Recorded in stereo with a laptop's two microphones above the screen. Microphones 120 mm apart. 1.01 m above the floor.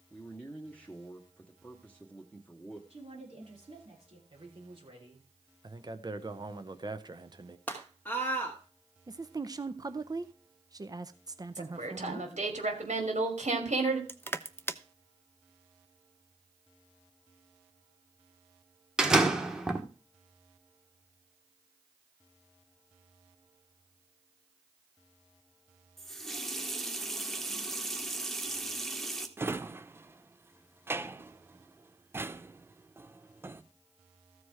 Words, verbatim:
We were nearing the shore for the purpose of looking for wood. She wanted to enter Smith next year. Everything was ready. I think I'd better go home and look after Anthony. Ah! Is this thing shown publicly? She asked, stamping her foot. It's a weird time of day to recommend an old campaigner.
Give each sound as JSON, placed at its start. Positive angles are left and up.
{"t": 0.1, "sound": "a man speaking", "side_deg": 10, "distance_m": 1.0}
{"t": 2.9, "sound": "a woman speaking", "side_deg": -55, "distance_m": 9.5}
{"t": 4.3, "sound": "a man speaking", "side_deg": -45, "distance_m": 4.5}
{"t": 5.6, "sound": "a man speaking", "side_deg": -35, "distance_m": 0.9}
{"t": 7.7, "sound": "a scream", "side_deg": 15, "distance_m": 2.5}
{"t": 9.1, "sound": "a woman speaking", "side_deg": -30, "distance_m": 0.6}
{"t": 11.6, "sound": "a woman speaking", "side_deg": -85, "distance_m": 3.0}
{"t": 14.1, "sound": "crushing", "side_deg": 20, "distance_m": 0.7}
{"t": 19.0, "sound": "a door slam", "side_deg": -5, "distance_m": 1.5}
{"t": 26.0, "sound": "a running tap", "side_deg": 5, "distance_m": 1.5}
{"t": 29.4, "sound": "a drawer", "side_deg": -20, "distance_m": 0.6}